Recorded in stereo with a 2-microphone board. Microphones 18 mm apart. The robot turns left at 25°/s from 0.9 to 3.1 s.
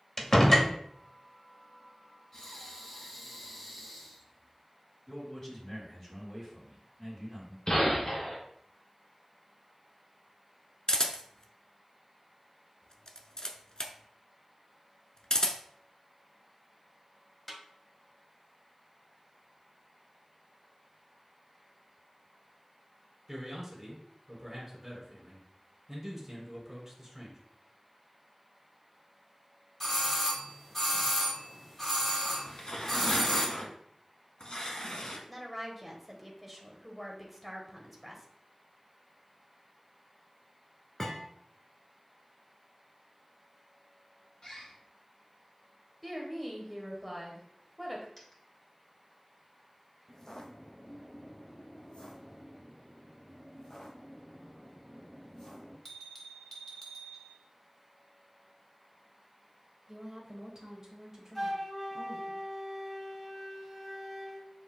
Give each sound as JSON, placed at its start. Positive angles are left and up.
{"t": 0.2, "sound": "a door slam", "side_deg": 25, "distance_m": 0.6}
{"t": 2.3, "sound": "breathing", "side_deg": 35, "distance_m": 0.8}
{"t": 5.1, "sound": "a man speaking", "side_deg": 30, "distance_m": 2.0}
{"t": 7.7, "sound": "a gunshot", "side_deg": 60, "distance_m": 2.0}
{"t": 10.9, "sound": "a camera shutter", "side_deg": 45, "distance_m": 0.6}
{"t": 17.5, "sound": "a snare drum", "side_deg": 15, "distance_m": 0.8}
{"t": 23.3, "sound": "a man speaking", "side_deg": -15, "distance_m": 1.6}
{"t": 29.8, "sound": "a doorbell", "side_deg": 20, "distance_m": 1.6}
{"t": 32.5, "sound": "tearing paper", "side_deg": 60, "distance_m": 0.9}
{"t": 35.3, "sound": "a woman speaking", "side_deg": 0, "distance_m": 1.1}
{"t": 41.0, "sound": "a thud", "side_deg": 30, "distance_m": 0.8}
{"t": 44.4, "sound": "a bird", "side_deg": 70, "distance_m": 1.4}
{"t": 46.0, "sound": "a woman speaking", "side_deg": 10, "distance_m": 1.0}
{"t": 48.2, "sound": "a dropped coin", "side_deg": 10, "distance_m": 1.7}
{"t": 50.1, "sound": "footsteps", "side_deg": 25, "distance_m": 0.9}
{"t": 55.9, "sound": "a bell", "side_deg": 25, "distance_m": 1.2}
{"t": 59.9, "sound": "a woman speaking", "side_deg": -25, "distance_m": 1.1}
{"t": 61.4, "sound": "a flute", "side_deg": 0, "distance_m": 1.1}